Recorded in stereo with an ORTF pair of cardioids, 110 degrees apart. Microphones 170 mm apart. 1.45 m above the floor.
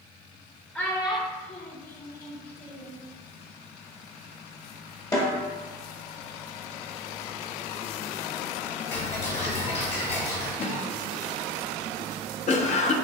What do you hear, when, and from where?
0.8 s a child speaking: 5° left, 0.8 m; by 3.0 s 75° left, 1.9 m
5.1 s a snare drum: 20° left, 1.1 m
8.9 s ticking: 40° left, 1.6 m
10.6 s a cough: 45° left, 0.8 m